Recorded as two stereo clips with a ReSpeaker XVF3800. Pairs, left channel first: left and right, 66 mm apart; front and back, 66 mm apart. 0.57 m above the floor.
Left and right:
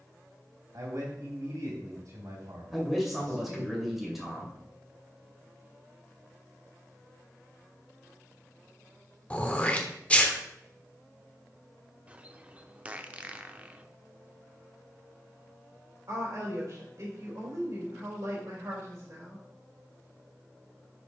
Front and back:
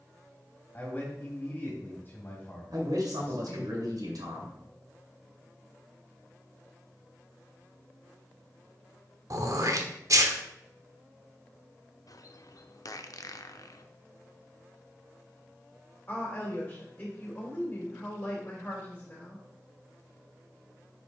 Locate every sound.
0.7 s a man speaking: 55° right, 3 m
2.7 s a man speaking: 175° right, 2 m
9.3 s throat clearing: 160° left, 0.9 m
12.1 s a bird: 20° right, 0.6 m
16.1 s a woman speaking: 65° right, 3 m